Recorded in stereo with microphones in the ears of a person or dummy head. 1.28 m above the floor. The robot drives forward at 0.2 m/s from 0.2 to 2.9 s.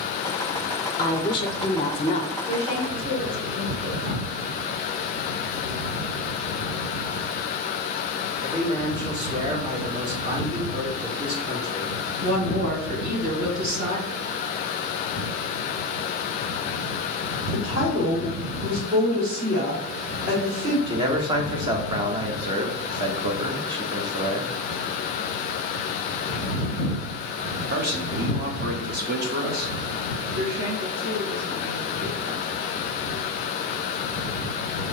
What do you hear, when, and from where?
1.0 s a woman speaking: 25° left (ahead or behind), 0.5 m
2.5 s a woman speaking: 10° right (ahead or behind), 2 m
8.4 s a man speaking: 50° right (ahead or behind), 1.9 m
12.2 s a woman speaking: 60° right (ahead or behind), 1.8 m
17.5 s a woman speaking: 25° right (ahead or behind), 2.5 m
20.9 s a man speaking: 20° right (ahead or behind), 0.8 m
27.7 s a man speaking: 50° right (ahead or behind), 0.8 m
30.4 s a woman speaking: 45° right (ahead or behind), 0.6 m